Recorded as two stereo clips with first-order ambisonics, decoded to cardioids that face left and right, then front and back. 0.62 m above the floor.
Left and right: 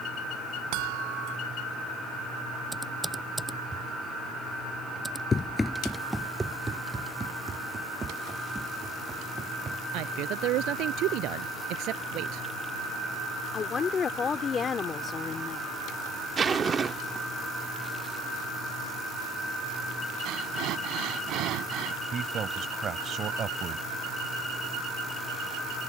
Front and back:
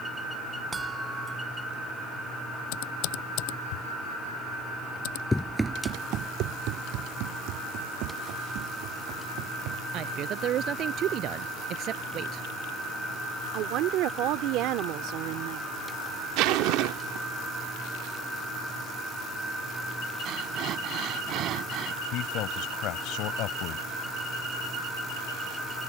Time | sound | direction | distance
0.7 | a chime | 100° right | ?
2.7 | typing on a keyboard | 5° right | ?
5.3 | running footsteps | 55° left | ?
9.9 | a woman speaking | 130° right | ?
13.5 | a woman speaking | 155° left | ?
16.4 | a zipper | 160° right | ?
20.2 | breathing | 130° right | ?
22.1 | a man speaking | 30° right | ?